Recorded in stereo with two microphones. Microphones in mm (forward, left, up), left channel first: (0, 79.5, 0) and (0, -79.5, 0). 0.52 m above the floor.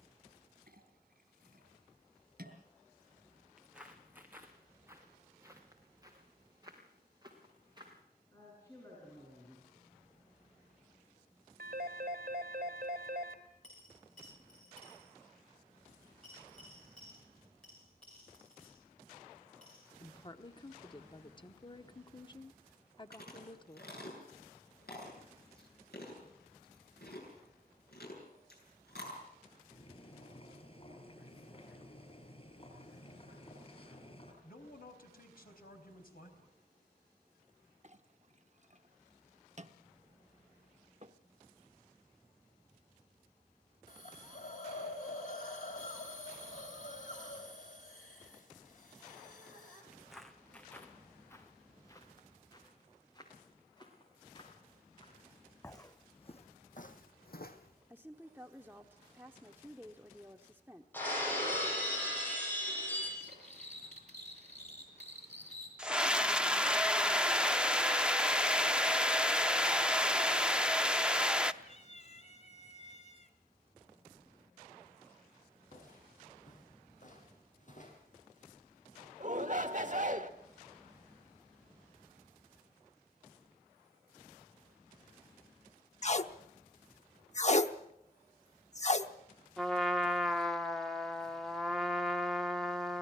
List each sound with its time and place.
0.7 s a clink: 70° right (ahead or behind), 3.5 m
3.6 s footsteps: 5° right (ahead or behind), 2.5 m; by 8.0 s 30° right (ahead or behind), 6 m
8.3 s a man speaking: 20° left (ahead or behind), 7 m
11.6 s a phone ringing: 75° right (ahead or behind), 1.8 m
13.6 s a dropped coin: 5° left (ahead or behind), 8 m
20.0 s a woman speaking: 30° left (ahead or behind), 1.0 m
23.1 s chewing: 80° left, 8 m
29.7 s boiling: 40° left (ahead or behind), 5 m
34.4 s a man speaking: 70° left (ahead or behind), 4 m
37.8 s a clink: 45° right (ahead or behind), 0.7 m
43.9 s a hiss: 60° left (ahead or behind), 3 m
49.9 s footsteps: 5° right (ahead or behind), 1.6 m; by 55.2 s 30° left (ahead or behind), 6.5 m
55.6 s footsteps: 20° left (ahead or behind), 2 m; by 57.8 s 75° left (ahead or behind), 1.8 m
57.9 s a woman speaking: 15° right (ahead or behind), 0.9 m
60.9 s breaking glass: 10° left (ahead or behind), 9.5 m
63.2 s cutlery clinking: 45° right (ahead or behind), 4 m
65.8 s a scream: 5° right (ahead or behind), 0.7 m
71.6 s a cat meowing: 45° left (ahead or behind), 1.8 m
75.7 s footsteps: 55° left (ahead or behind), 9 m; by 80.2 s 35° left (ahead or behind), 4 m
79.2 s a shout: 50° right (ahead or behind), 1.4 m
86.0 s tape being pulled: 45° left (ahead or behind), 0.8 m
89.6 s a trumpet: 5° left (ahead or behind), 1.3 m